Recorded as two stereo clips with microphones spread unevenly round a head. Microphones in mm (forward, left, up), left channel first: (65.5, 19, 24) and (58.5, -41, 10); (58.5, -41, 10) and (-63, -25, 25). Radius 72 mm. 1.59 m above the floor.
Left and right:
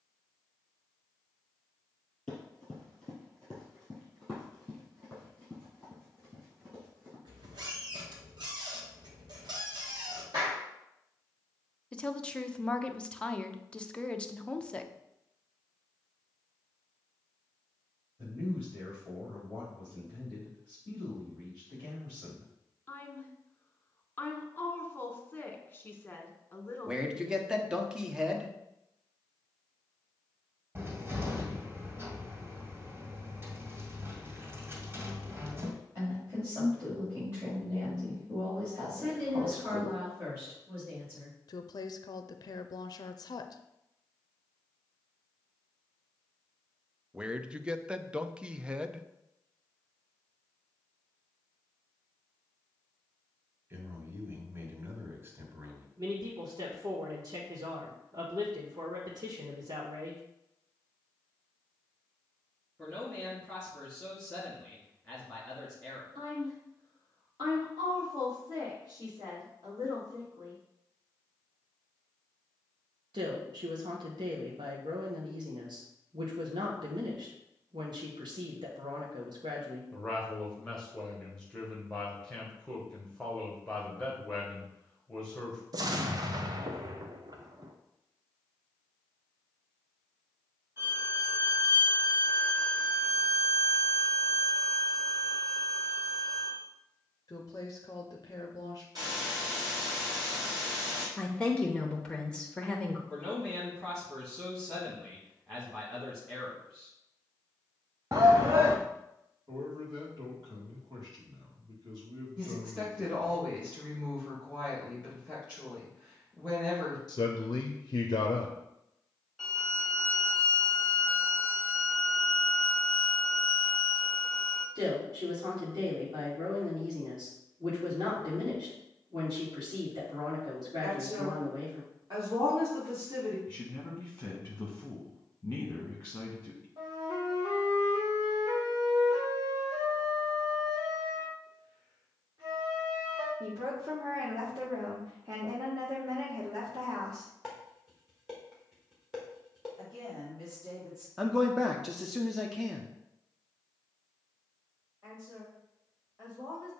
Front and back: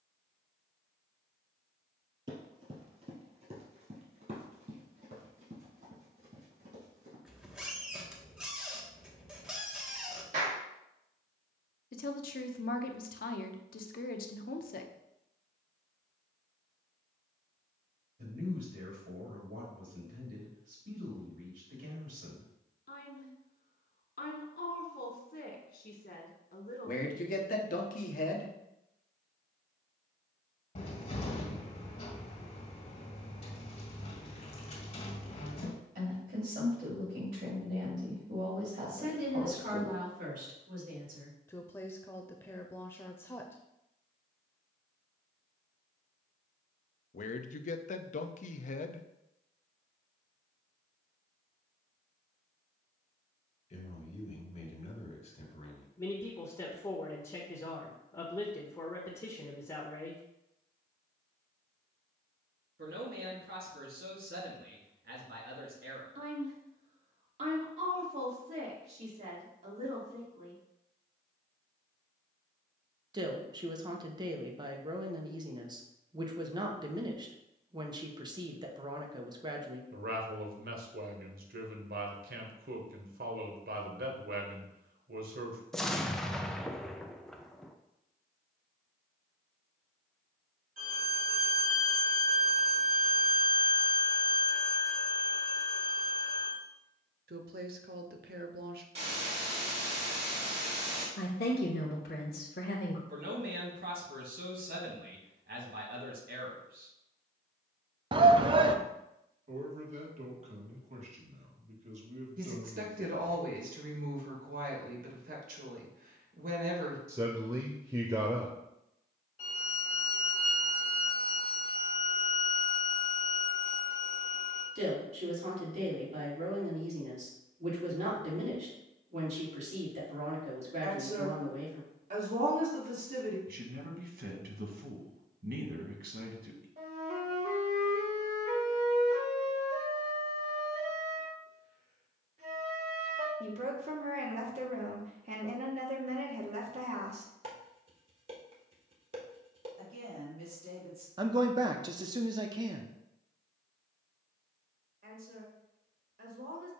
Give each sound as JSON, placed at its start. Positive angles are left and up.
{"t": 2.3, "sound": "running footsteps", "azimuth_deg": 155, "distance_m": 2.0}
{"t": 7.2, "sound": "a squeak", "azimuth_deg": -105, "distance_m": 1.3}
{"t": 10.3, "sound": "a clap", "azimuth_deg": -165, "distance_m": 2.5}
{"t": 11.9, "sound": "a woman speaking", "azimuth_deg": 10, "distance_m": 0.7}
{"t": 18.2, "sound": "a man speaking", "azimuth_deg": -175, "distance_m": 3.5}
{"t": 22.9, "sound": "a woman speaking", "azimuth_deg": 30, "distance_m": 1.4}
{"t": 26.9, "sound": "a man speaking", "azimuth_deg": -20, "distance_m": 1.2}
{"t": 30.8, "sound": "a cupboard door", "azimuth_deg": -45, "distance_m": 2.0}
{"t": 36.0, "sound": "a woman speaking", "azimuth_deg": -175, "distance_m": 3.5}
{"t": 39.0, "sound": "a woman speaking", "azimuth_deg": -170, "distance_m": 3.5}
{"t": 41.5, "sound": "a woman speaking", "azimuth_deg": 65, "distance_m": 0.6}
{"t": 47.1, "sound": "a man speaking", "azimuth_deg": -25, "distance_m": 0.6}
{"t": 53.7, "sound": "a man speaking", "azimuth_deg": -40, "distance_m": 2.0}
{"t": 56.0, "sound": "a man speaking", "azimuth_deg": -70, "distance_m": 1.5}
{"t": 62.8, "sound": "a man speaking", "azimuth_deg": 170, "distance_m": 3.0}
{"t": 66.2, "sound": "a woman speaking", "azimuth_deg": -155, "distance_m": 2.5}
{"t": 73.1, "sound": "a woman speaking", "azimuth_deg": -135, "distance_m": 1.1}
{"t": 79.9, "sound": "a man speaking", "azimuth_deg": 170, "distance_m": 1.3}
{"t": 85.7, "sound": "an explosion", "azimuth_deg": -95, "distance_m": 0.7}
{"t": 90.8, "sound": "a violin", "azimuth_deg": 180, "distance_m": 2.5}
{"t": 97.3, "sound": "a woman speaking", "azimuth_deg": 150, "distance_m": 0.8}
{"t": 99.0, "sound": "a hiss", "azimuth_deg": -150, "distance_m": 2.5}
{"t": 101.2, "sound": "a woman speaking", "azimuth_deg": 15, "distance_m": 1.0}
{"t": 103.1, "sound": "a man speaking", "azimuth_deg": 170, "distance_m": 2.0}
{"t": 108.1, "sound": "a shout", "azimuth_deg": -165, "distance_m": 0.6}
{"t": 109.5, "sound": "a man speaking", "azimuth_deg": -160, "distance_m": 1.8}
{"t": 112.4, "sound": "a woman speaking", "azimuth_deg": 180, "distance_m": 1.8}
{"t": 117.1, "sound": "a man speaking", "azimuth_deg": 110, "distance_m": 0.5}
{"t": 119.4, "sound": "a violin", "azimuth_deg": 20, "distance_m": 1.1}
{"t": 124.8, "sound": "a woman speaking", "azimuth_deg": -160, "distance_m": 2.5}
{"t": 130.8, "sound": "a woman speaking", "azimuth_deg": -160, "distance_m": 2.5}
{"t": 133.5, "sound": "a man speaking", "azimuth_deg": 160, "distance_m": 1.4}
{"t": 136.8, "sound": "a flute", "azimuth_deg": -165, "distance_m": 1.9}
{"t": 143.4, "sound": "a woman speaking", "azimuth_deg": -160, "distance_m": 1.5}
{"t": 147.4, "sound": "dishes clattering", "azimuth_deg": 170, "distance_m": 1.0}
{"t": 149.8, "sound": "a woman speaking", "azimuth_deg": -150, "distance_m": 3.5}
{"t": 151.2, "sound": "a man speaking", "azimuth_deg": 160, "distance_m": 0.5}
{"t": 155.0, "sound": "a woman speaking", "azimuth_deg": -175, "distance_m": 2.5}